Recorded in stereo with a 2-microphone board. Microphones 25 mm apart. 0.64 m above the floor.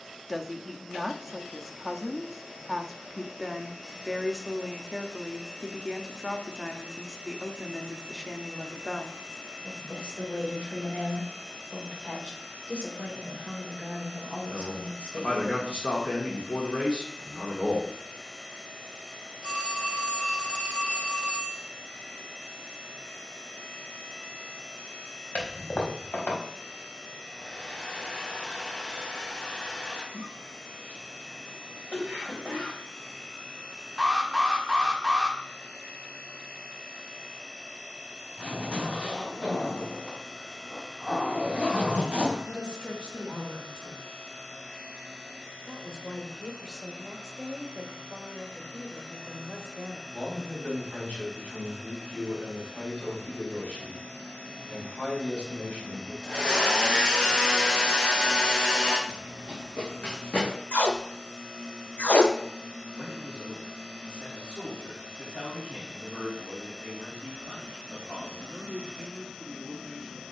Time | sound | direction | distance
0.3 | a woman speaking | 5° left (ahead or behind) | 0.6 m
3.4 | a woman speaking | 5° left (ahead or behind) | 0.8 m
9.6 | a woman speaking | 50° left (ahead or behind) | 3 m
14.5 | a man speaking | 55° left (ahead or behind) | 1.3 m
19.4 | a phone ringing | 45° left (ahead or behind) | 1.4 m
25.4 | a toilet flushing | 65° left (ahead or behind) | 1.6 m
27.3 | a hair dryer | 55° left (ahead or behind) | 1.8 m
30.1 | a cough | 70° left (ahead or behind) | 3 m
34.0 | an alarm | 10° right (ahead or behind) | 1.2 m
38.4 | a zipper | 45° left (ahead or behind) | 3.5 m
42.5 | a woman speaking | 50° left (ahead or behind) | 1.6 m
45.7 | a woman speaking | 20° right (ahead or behind) | 1.5 m
50.1 | a man speaking | 80° left | 3.5 m
56.2 | a blender | 35° left (ahead or behind) | 2 m
59.1 | running footsteps | 70° left (ahead or behind) | 3 m
60.7 | tape being pulled | 85° left | 0.8 m
62.9 | a man speaking | 50° left (ahead or behind) | 3.5 m
68.4 | a man speaking | 35° left (ahead or behind) | 1.7 m